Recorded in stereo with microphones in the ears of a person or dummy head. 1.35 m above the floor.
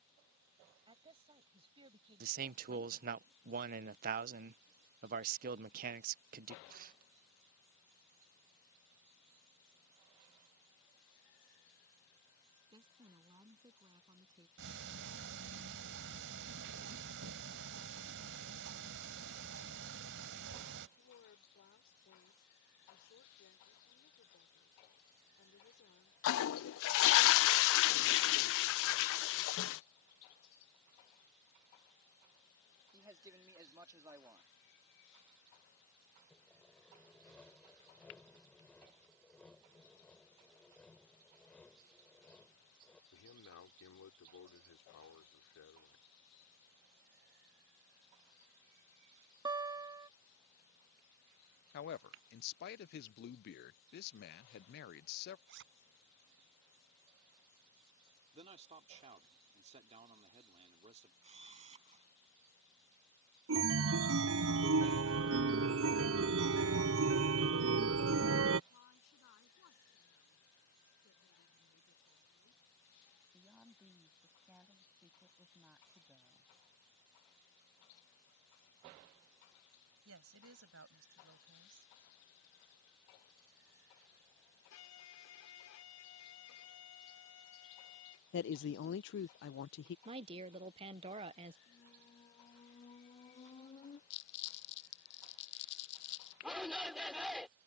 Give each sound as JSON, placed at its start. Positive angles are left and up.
{"t": 0.9, "sound": "a woman speaking", "side_deg": -35}
{"t": 2.2, "sound": "a man speaking", "side_deg": -55}
{"t": 6.7, "sound": "tearing paper", "side_deg": -50}
{"t": 12.7, "sound": "a woman speaking", "side_deg": -30}
{"t": 14.6, "sound": "ticking", "side_deg": -75}
{"t": 21.0, "sound": "a woman speaking", "side_deg": 55}
{"t": 26.2, "sound": "a toilet flushing", "side_deg": 70}
{"t": 32.9, "sound": "a man speaking", "side_deg": -25}
{"t": 36.3, "sound": "sawing", "side_deg": 5}
{"t": 43.1, "sound": "a man speaking", "side_deg": 70}
{"t": 49.5, "sound": "a guitar", "side_deg": -25}
{"t": 51.7, "sound": "a man speaking", "side_deg": 55}
{"t": 55.5, "sound": "a zipper", "side_deg": -75}
{"t": 58.3, "sound": "a man speaking", "side_deg": -40}
{"t": 61.2, "sound": "a camera shutter", "side_deg": -40}
{"t": 63.5, "sound": "a chime", "side_deg": -70}
{"t": 68.7, "sound": "a woman speaking", "side_deg": 70}
{"t": 73.3, "sound": "a woman speaking", "side_deg": -10}
{"t": 80.0, "sound": "a woman speaking", "side_deg": -90}
{"t": 84.7, "sound": "a violin", "side_deg": 80}
{"t": 88.3, "sound": "a woman speaking", "side_deg": 60}
{"t": 90.0, "sound": "a woman speaking", "side_deg": -35}
{"t": 91.7, "sound": "a squeak", "side_deg": 30}
{"t": 94.1, "sound": "crumpling", "side_deg": 65}
{"t": 96.4, "sound": "a shout", "side_deg": -10}